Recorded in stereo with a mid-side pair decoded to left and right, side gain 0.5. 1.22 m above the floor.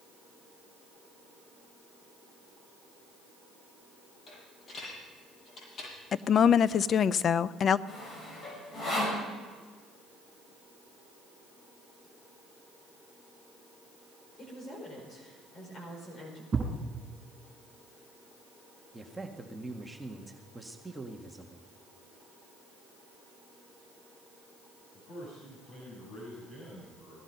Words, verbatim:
At the moment of his doing so, an el- It was evident as Allison entered. The effect of the new machines was speedily visible. Of course, you plan to raise again for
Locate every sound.
4.3 s a dropped coin: 45° left, 9 m
6.1 s a woman speaking: 50° left, 0.6 m
7.9 s sawing: 45° left, 6.5 m
14.4 s a woman speaking: 45° left, 5.5 m
16.5 s a thud: 30° right, 5 m
18.9 s a man speaking: 10° right, 1.8 m
24.9 s a man speaking: 55° left, 8 m